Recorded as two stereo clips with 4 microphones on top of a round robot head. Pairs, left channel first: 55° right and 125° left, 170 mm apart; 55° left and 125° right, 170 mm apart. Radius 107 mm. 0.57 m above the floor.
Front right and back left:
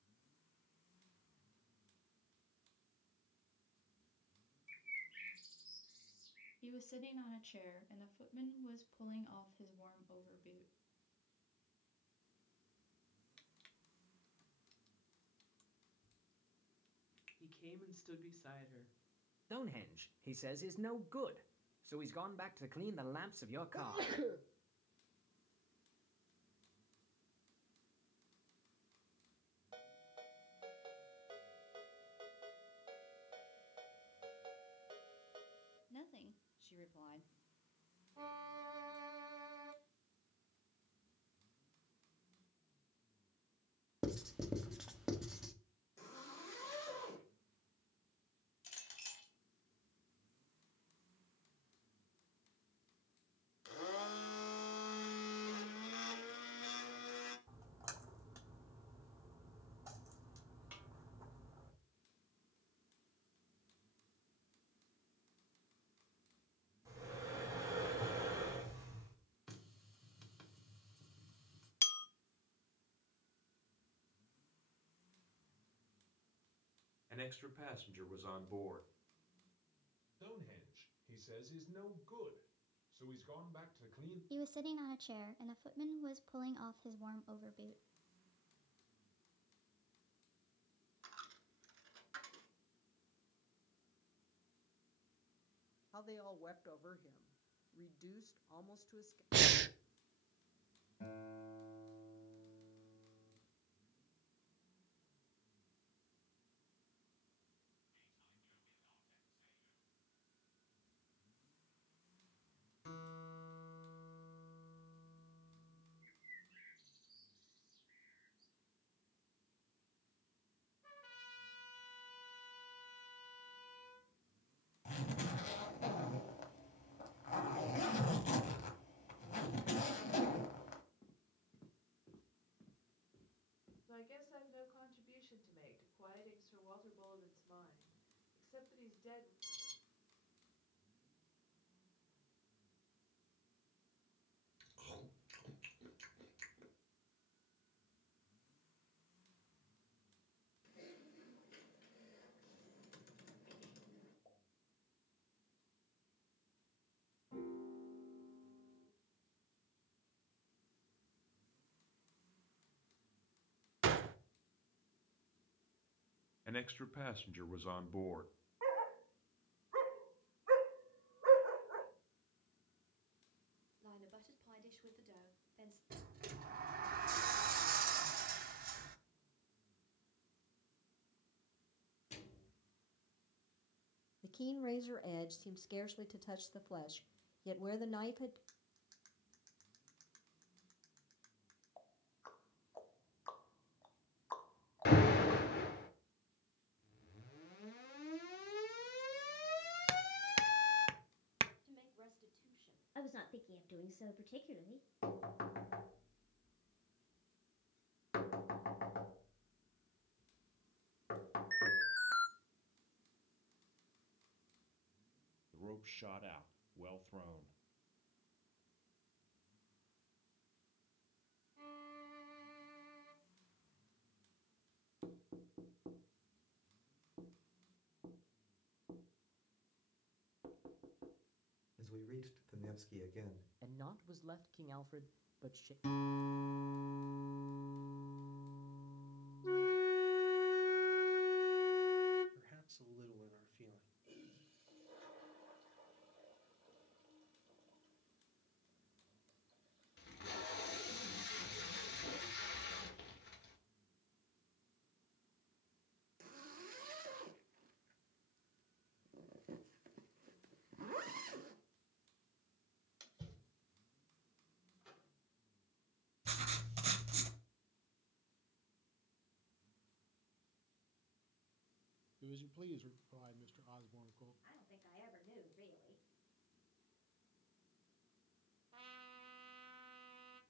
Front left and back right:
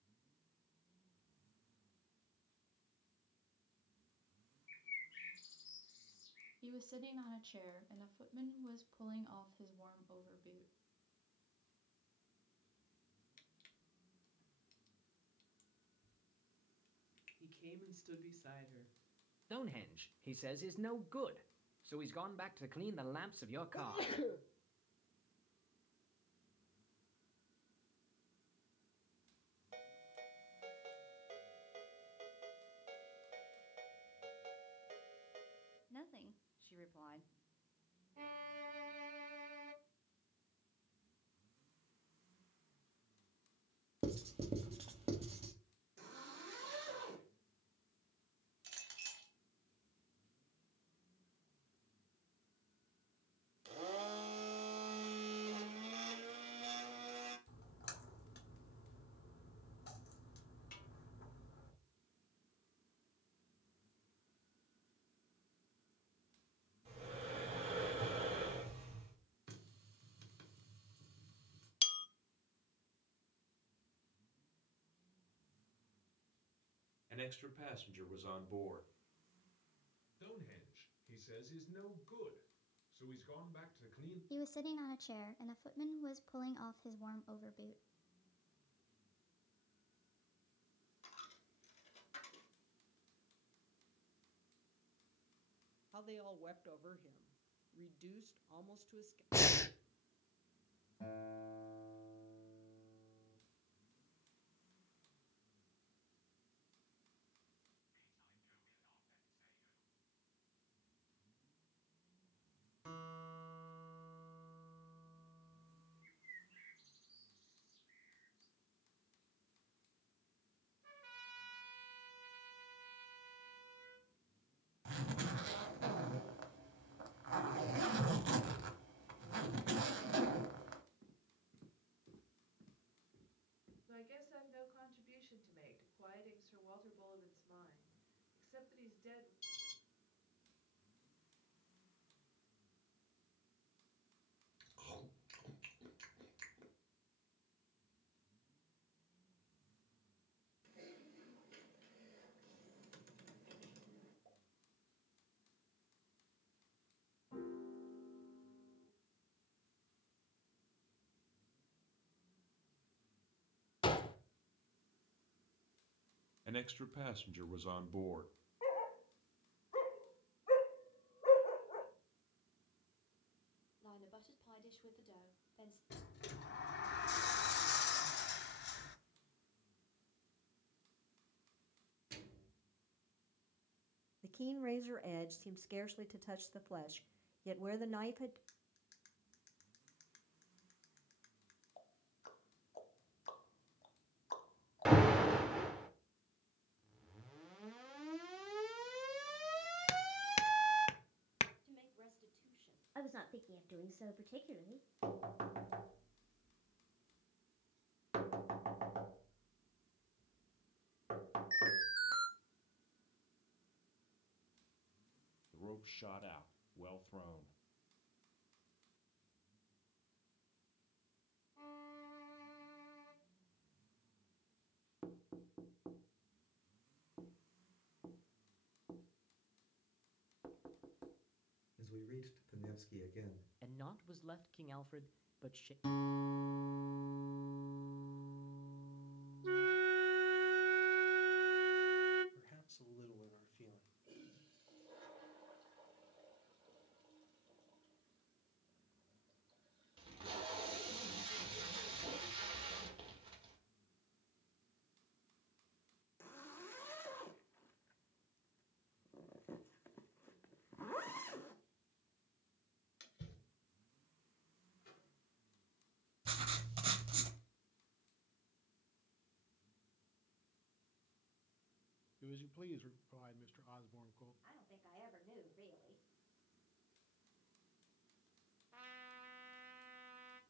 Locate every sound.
4.7 s a bird: 35° left, 1.8 m
6.6 s a woman speaking: 70° right, 1.4 m
13.4 s crushing: 25° left, 1.2 m
17.4 s a woman speaking: 140° right, 1.6 m
19.5 s a man speaking: 175° left, 0.7 m
23.7 s a sneeze: 85° left, 0.6 m
29.7 s a ringtone: 175° right, 1.3 m
35.9 s a woman speaking: 20° right, 0.9 m
38.2 s a violin: 170° right, 0.8 m
44.0 s writing: 150° right, 1.2 m
46.0 s a zipper: 130° right, 3 m
48.6 s a clink: 105° right, 2.5 m
53.6 s a blender: 65° right, 0.8 m
57.5 s a splash: 50° left, 1.9 m
60.7 s a snare drum: 45° left, 2 m
66.8 s breathing: 170° right, 2 m
69.5 s a running tap: 145° right, 1.7 m
71.8 s a bell: 15° left, 0.6 m
77.1 s a man speaking: 160° right, 1.9 m
80.2 s a man speaking: 55° left, 2 m
84.3 s a woman speaking: 95° left, 0.6 m
91.0 s a dropped coin: 110° left, 1.1 m
95.9 s a woman speaking: 115° right, 0.7 m
99.3 s breathing: 130° left, 0.5 m
101.0 s a guitar: 10° right, 2.5 m
107.9 s whispering: 10° right, 2 m
112.8 s a guitar: 35° right, 2.5 m
116.0 s a bird: 175° right, 2.5 m
120.8 s a trumpet: 140° right, 3 m
124.8 s a zipper: 105° right, 1.3 m
131.0 s footsteps: 125° right, 2.5 m; by 133.8 s 145° right, 3.5 m
133.9 s a woman speaking: 120° right, 2.5 m
139.4 s an alarm: 40° left, 2.5 m
144.6 s chewing: 175° left, 2.5 m
150.6 s typing on a keyboard: 90° right, 1.8 m
154.2 s a pop: 130° right, 3.5 m
157.3 s a piano: straight ahead, 2.5 m
163.8 s a gunshot: 120° left, 0.6 m
166.5 s a man speaking: 130° right, 0.7 m
168.6 s a dog barking: 115° left, 0.7 m
173.8 s a woman speaking: 110° left, 1.5 m
175.9 s a sliding door: 85° left, 0.5 m
182.1 s a microwave: 105° right, 1.0 m
184.2 s a woman speaking: 65° right, 0.8 m
188.5 s cutlery clinking: 55° left, 1.2 m
191.8 s ticking: 20° left, 0.5 m
194.8 s an alarm: 35° right, 1.1 m
199.9 s hammering: 85° left, 0.5 m
201.7 s a woman speaking: 175° right, 1.5 m
202.9 s a woman speaking: 50° right, 0.9 m
205.0 s knocking: 75° right, 1.3 m
211.5 s an alarm: 120° right, 1.4 m
215.5 s a man speaking: 100° left, 0.7 m
221.6 s a violin: 130° left, 1.4 m
225.0 s knocking: 155° left, 1.0 m
231.8 s a man speaking: 35° left, 1.8 m
233.6 s a man speaking: 135° left, 0.6 m
235.8 s a guitar: 5° right, 2 m
239.4 s a flute: 130° right, 0.6 m
242.3 s a man speaking: 95° left, 0.9 m
244.0 s a toilet flushing: 175° left, 2.5 m
250.0 s tape being pulled: 65° right, 1.8 m
256.2 s a zipper: 130° left, 0.8 m
263.0 s a splash: 55° left, 1.9 m
264.8 s a microwave: 35° left, 1.8 m
266.2 s writing: straight behind, 0.8 m
272.2 s a man speaking: 130° left, 0.6 m
274.4 s a woman speaking: 35° right, 1.9 m
278.7 s a trumpet: 160° left, 1.5 m